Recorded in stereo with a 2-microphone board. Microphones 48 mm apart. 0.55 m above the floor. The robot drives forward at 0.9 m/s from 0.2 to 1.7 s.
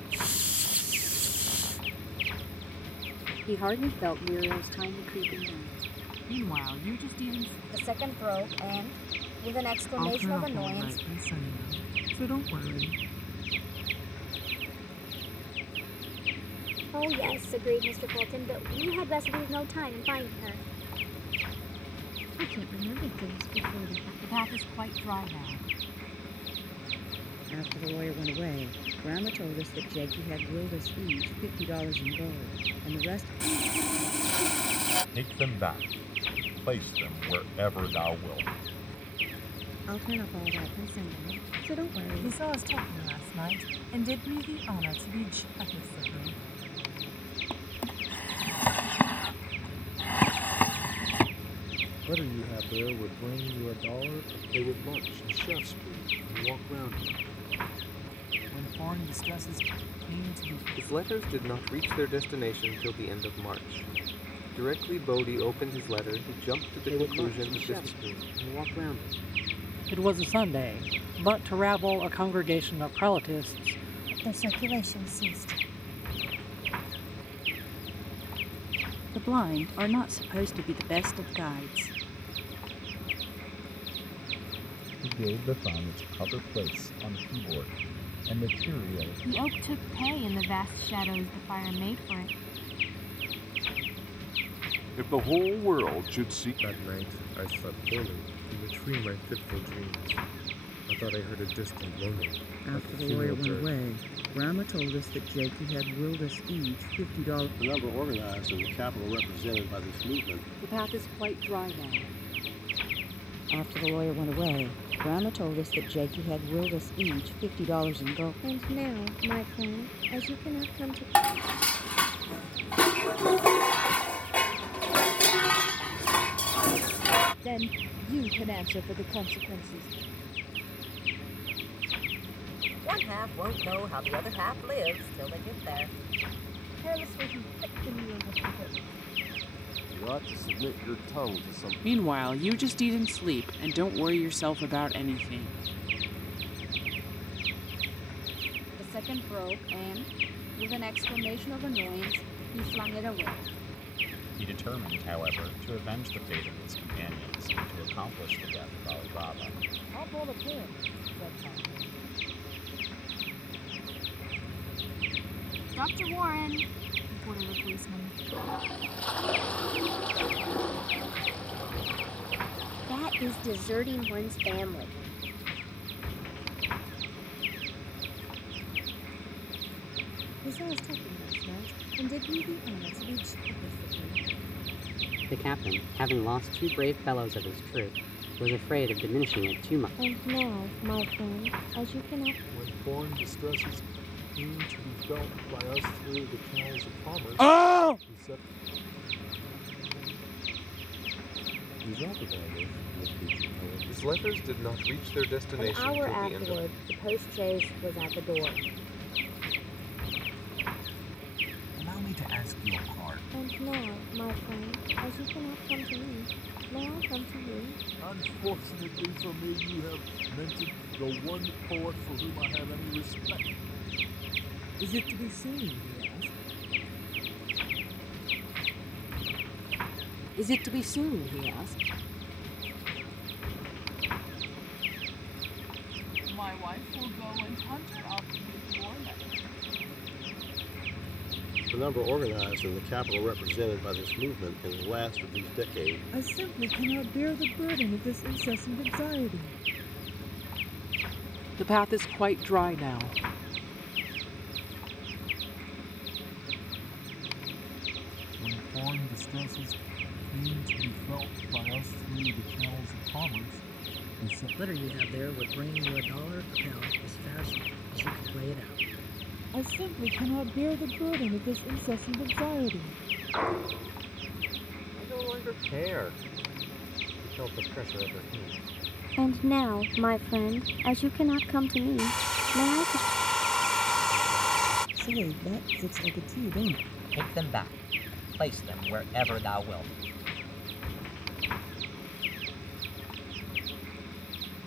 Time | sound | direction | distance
3.5 | a woman speaking | 40° left (ahead or behind) | ?
6.3 | a woman speaking | 40° left (ahead or behind) | ?
7.7 | a woman speaking | 70° right (ahead or behind) | ?
10.0 | a woman speaking | 45° left (ahead or behind) | ?
16.9 | a woman speaking | 55° right (ahead or behind) | ?
22.4 | a woman speaking | 15° right (ahead or behind) | ?
24.2 | a woman speaking | 45° left (ahead or behind) | ?
27.5 | a woman speaking | 10° right (ahead or behind) | ?
33.4 | sawing | 5° left (ahead or behind) | ?
35.1 | a man speaking | 40° left (ahead or behind) | ?
39.9 | a woman speaking | 25° right (ahead or behind) | ?
42.2 | a woman speaking | 50° right (ahead or behind) | ?
47.5 | a drawer | 40° left (ahead or behind) | ?
52.1 | a man speaking | 60° left (ahead or behind) | ?
54.5 | a man speaking | centre (ahead or behind) | ?
58.5 | a man speaking | 70° left (ahead or behind) | ?
60.8 | a man speaking | 45° left (ahead or behind) | ?
66.9 | a man speaking | 25° right (ahead or behind) | ?
69.9 | a man speaking | 35° right (ahead or behind) | ?
74.2 | a woman speaking | 75° left (ahead or behind) | ?
79.2 | a woman speaking | 20° right (ahead or behind) | ?
85.0 | a man speaking | 15° left (ahead or behind) | ?
89.2 | a woman speaking | 40° left (ahead or behind) | ?
95.0 | a man speaking | 20° right (ahead or behind) | ?
96.6 | a man speaking | 75° left (ahead or behind) | ?
102.7 | a woman speaking | 75° left (ahead or behind) | ?
107.6 | a man speaking | 25° left (ahead or behind) | ?
110.6 | a woman speaking | 15° left (ahead or behind) | ?
113.5 | a woman speaking | 10° right (ahead or behind) | ?
118.4 | a woman speaking | 5° right (ahead or behind) | ?
121.2 | dishes clattering | 30° left (ahead or behind) | ?
127.4 | a woman speaking | 20° right (ahead or behind) | ?
132.8 | a woman speaking | 55° right (ahead or behind) | ?
136.8 | a woman speaking | 25° right (ahead or behind) | ?
139.9 | a man speaking | 80° left | ?
141.8 | a woman speaking | 5° right (ahead or behind) | ?
148.8 | a woman speaking | 15° right (ahead or behind) | ?
154.4 | a man speaking | 5° left (ahead or behind) | ?
159.9 | a man speaking | 35° left (ahead or behind) | ?
165.8 | a woman speaking | 50° right (ahead or behind) | ?
168.3 | a toilet flushing | 25° left (ahead or behind) | ?
172.9 | a woman speaking | 20° left (ahead or behind) | ?
180.4 | a woman speaking | 85° left | ?
185.3 | a man speaking | 25° left (ahead or behind) | ?
190.0 | a woman speaking | 20° left (ahead or behind) | ?
192.5 | a man speaking | 10° right (ahead or behind) | ?
197.4 | a scream | 5° left (ahead or behind) | ?
201.8 | a man speaking | 50° left (ahead or behind) | ?
203.9 | a man speaking | 20° left (ahead or behind) | ?
205.6 | a woman speaking | 60° left (ahead or behind) | ?
211.8 | a man speaking | 65° left (ahead or behind) | ?
213.3 | a woman speaking | 85° left | ?
218.0 | a man speaking | 80° left | ?
224.8 | a woman speaking | 60° right (ahead or behind) | ?
230.4 | a woman speaking | 10° right (ahead or behind) | ?
236.3 | a woman speaking | 20° right (ahead or behind) | ?
241.7 | a man speaking | 25° right (ahead or behind) | ?
246.1 | a woman speaking | 50° left (ahead or behind) | ?
251.6 | a woman speaking | 25° left (ahead or behind) | ?
258.4 | a man speaking | 55° left (ahead or behind) | ?
264.6 | a man speaking | 15° right (ahead or behind) | ?
269.5 | a woman speaking | 40° right (ahead or behind) | ?
273.3 | a clunk | 10° right (ahead or behind) | ?
275.0 | a man speaking | 15° right (ahead or behind) | ?
279.2 | a woman speaking | 35° left (ahead or behind) | ?
282.0 | a hair dryer | 15° left (ahead or behind) | ?
285.0 | a man speaking | 75° left (ahead or behind) | ?
287.1 | a man speaking | 25° left (ahead or behind) | ?